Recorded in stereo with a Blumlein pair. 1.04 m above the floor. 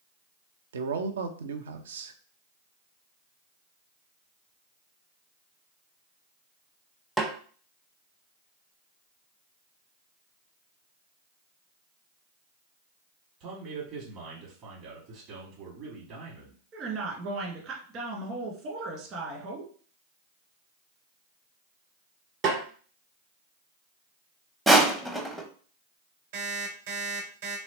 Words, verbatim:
They were all about the new house. Tom made up his mind to find out if the stones were really diamond. You're not going to cut down the whole forest, I hope.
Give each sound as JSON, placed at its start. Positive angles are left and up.
{"t": 0.7, "sound": "a man speaking", "azimuth_deg": -65, "distance_m": 0.5}
{"t": 7.2, "sound": "a snare drum", "azimuth_deg": -5, "distance_m": 0.7}
{"t": 13.4, "sound": "a man speaking", "azimuth_deg": -45, "distance_m": 1.7}
{"t": 16.7, "sound": "a woman speaking", "azimuth_deg": -35, "distance_m": 1.6}
{"t": 22.4, "sound": "a snare drum", "azimuth_deg": -30, "distance_m": 1.5}
{"t": 24.7, "sound": "crushing", "azimuth_deg": -5, "distance_m": 0.6}
{"t": 26.3, "sound": "an alarm clock", "azimuth_deg": -60, "distance_m": 2.0}